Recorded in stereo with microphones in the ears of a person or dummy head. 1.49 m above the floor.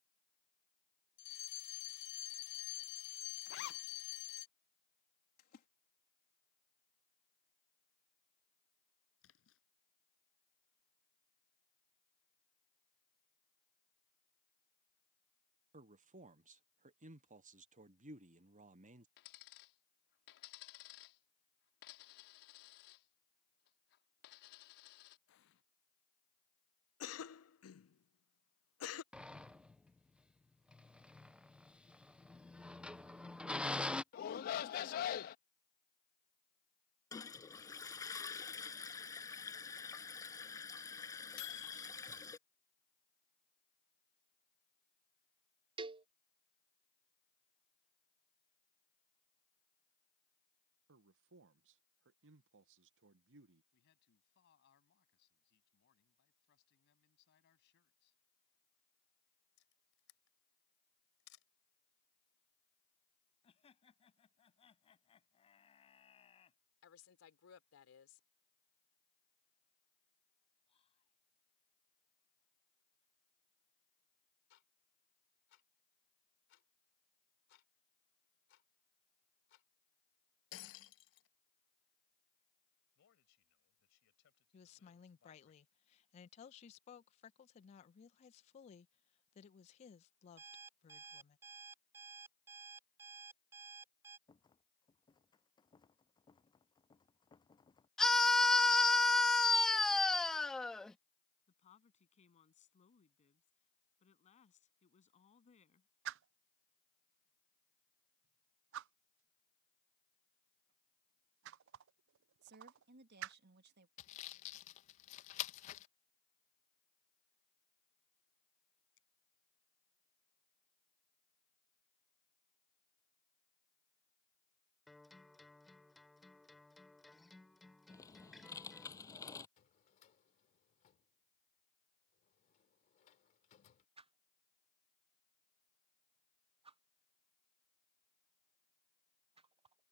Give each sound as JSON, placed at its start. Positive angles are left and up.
{"t": 1.2, "sound": "a fire alarm", "side_deg": 65}
{"t": 3.5, "sound": "a zipper", "side_deg": 70}
{"t": 5.4, "sound": "a splash", "side_deg": 55}
{"t": 9.2, "sound": "a splash", "side_deg": 75}
{"t": 15.7, "sound": "a man speaking", "side_deg": -40}
{"t": 19.2, "sound": "a dropped coin", "side_deg": 60}
{"t": 25.3, "sound": "an explosion", "side_deg": 75}
{"t": 27.0, "sound": "a cough", "side_deg": 80}
{"t": 29.1, "sound": "a sliding door", "side_deg": -5}
{"t": 34.1, "sound": "a shout", "side_deg": 55}
{"t": 37.1, "sound": "a toilet flushing", "side_deg": 20}
{"t": 41.4, "sound": "a microwave", "side_deg": 70}
{"t": 45.8, "sound": "a cowbell", "side_deg": -30}
{"t": 50.9, "sound": "a man speaking", "side_deg": -70}
{"t": 53.7, "sound": "a man speaking", "side_deg": 60}
{"t": 59.6, "sound": "a camera shutter", "side_deg": 80}
{"t": 63.4, "sound": "laughter", "side_deg": 35}
{"t": 66.8, "sound": "a woman speaking", "side_deg": 85}
{"t": 70.7, "sound": "whispering", "side_deg": 35}
{"t": 74.5, "sound": "ticking", "side_deg": 70}
{"t": 80.5, "sound": "breaking glass", "side_deg": 85}
{"t": 83.0, "sound": "a man speaking", "side_deg": 75}
{"t": 84.5, "sound": "a woman speaking", "side_deg": 40}
{"t": 90.4, "sound": "an alarm clock", "side_deg": -15}
{"t": 94.3, "sound": "a rattle", "side_deg": 25}
{"t": 98.0, "sound": "a scream", "side_deg": 5}
{"t": 101.5, "sound": "a woman speaking", "side_deg": 40}
{"t": 106.0, "sound": "a whoosh", "side_deg": -75}
{"t": 112.4, "sound": "a woman speaking", "side_deg": -60}
{"t": 114.0, "sound": "sawing", "side_deg": 40}
{"t": 119.0, "sound": "a finger snap", "side_deg": 85}
{"t": 124.9, "sound": "a guitar", "side_deg": 0}
{"t": 127.9, "sound": "typing on a keyboard", "side_deg": 20}
{"t": 129.6, "sound": "a drawer", "side_deg": 40}
{"t": 134.0, "sound": "a whoosh", "side_deg": -30}